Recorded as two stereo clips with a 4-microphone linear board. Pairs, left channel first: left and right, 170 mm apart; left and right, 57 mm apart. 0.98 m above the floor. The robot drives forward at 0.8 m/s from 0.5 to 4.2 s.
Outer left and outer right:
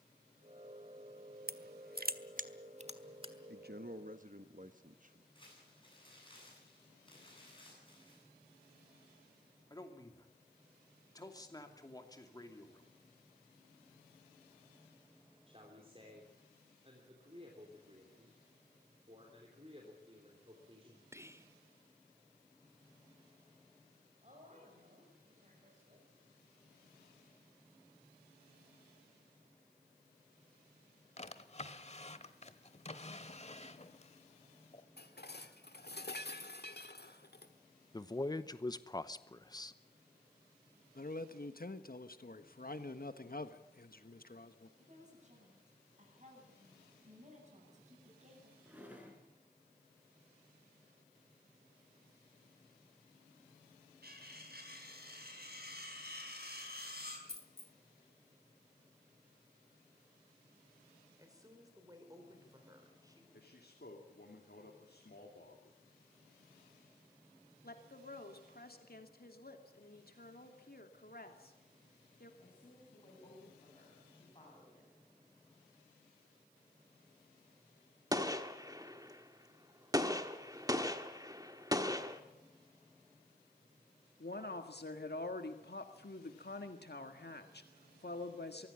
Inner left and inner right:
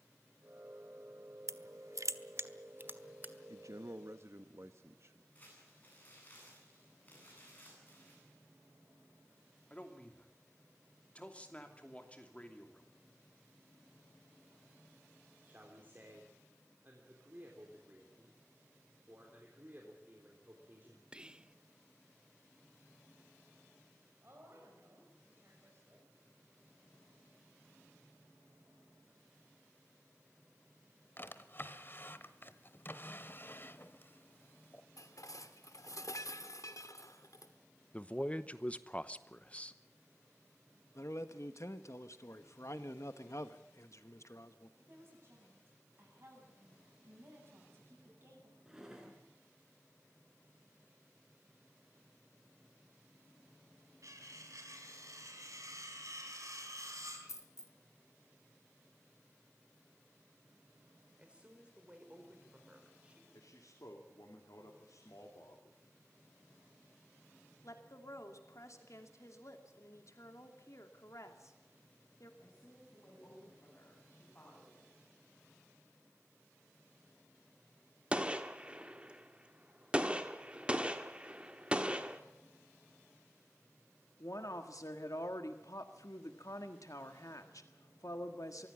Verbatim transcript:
A general resident license. I don't mean that. Tell Snap to watch his radio room. Shall we say an agreeable degree of heat, or an agreeable feeling of pleasing D? The voyage was prosperous. Better let the lieutenant tell the story, for I know nothing of it, answered Mister Osborne. There was a giant, a pelican, and minotaurs to keep the gate. As soon as the way opened for her, she... As she spoke, the woman held up a small bottle. Let the rose pressed against his lips an eternal, pure caress. There, as soon as the way opened for her, she followed it. One officer had already popped through the conning tower hatch, followed by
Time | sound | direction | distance
1.5 | crushing | 65° right (ahead or behind) | 0.9 m
3.5 | a man speaking | 75° right (ahead or behind) | 0.9 m
5.3 | crumpling | 30° left (ahead or behind) | 10 m
9.7 | a man speaking | 20° left (ahead or behind) | 2.5 m
15.5 | a man speaking | 35° right (ahead or behind) | 3.5 m
21.1 | whispering | 15° right (ahead or behind) | 0.6 m
24.2 | a woman speaking | 45° right (ahead or behind) | 5.5 m
31.2 | a drawer | 40° left (ahead or behind) | 1.1 m
35.0 | dishes clattering | 75° left (ahead or behind) | 1.6 m
37.9 | a man speaking | 25° left (ahead or behind) | 0.8 m
41.0 | a man speaking | 60° left (ahead or behind) | 1.4 m
44.8 | a woman speaking | 45° right (ahead or behind) | 9 m
48.6 | a drawer | 10° right (ahead or behind) | 4 m
54.0 | cutlery clinking | 70° right (ahead or behind) | 4.5 m
57.3 | a dropped coin | 70° left (ahead or behind) | 2.5 m
61.2 | a woman speaking | 20° right (ahead or behind) | 4 m
63.3 | a man speaking | 75° left (ahead or behind) | 3 m
67.6 | a woman speaking | 65° left (ahead or behind) | 3 m
72.4 | a woman speaking | 30° left (ahead or behind) | 6 m
78.1 | a gunshot | 20° right (ahead or behind) | 1.4 m
84.2 | a woman speaking | 75° left (ahead or behind) | 1.6 m